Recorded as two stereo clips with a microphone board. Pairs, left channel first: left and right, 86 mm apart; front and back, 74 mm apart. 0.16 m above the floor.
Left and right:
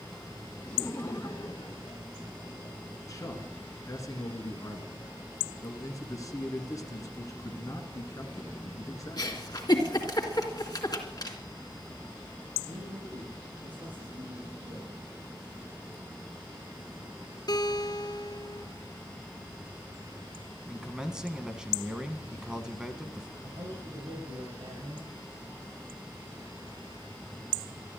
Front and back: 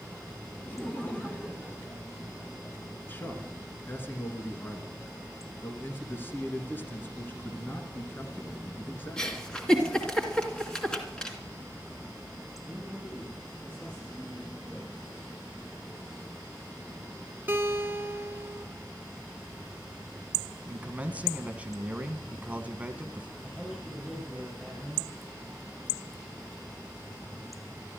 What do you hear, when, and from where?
0.7 s laughter: 15° left, 1.1 m; by 2.8 s 80° left, 2.5 m
3.1 s a man speaking: 55° left, 2 m
9.2 s a giggle: 75° left, 2 m
12.6 s a man speaking: 70° right, 5.5 m
17.5 s a guitar: 120° left, 2 m
20.7 s a man speaking: 155° right, 1.0 m
23.4 s a man speaking: 95° right, 4.5 m